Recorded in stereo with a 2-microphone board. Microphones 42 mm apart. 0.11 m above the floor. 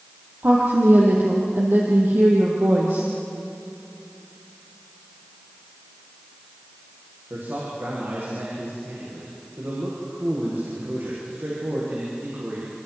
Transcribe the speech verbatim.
Hark to me a little, and let me hear your voice. Her soft brown eyes met his candidly, with a look cool in its composure, straightforward in its inquiry.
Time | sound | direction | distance
0.4 | a woman speaking | 55° right (ahead or behind) | 3.5 m
7.3 | a man speaking | 65° right (ahead or behind) | 6.5 m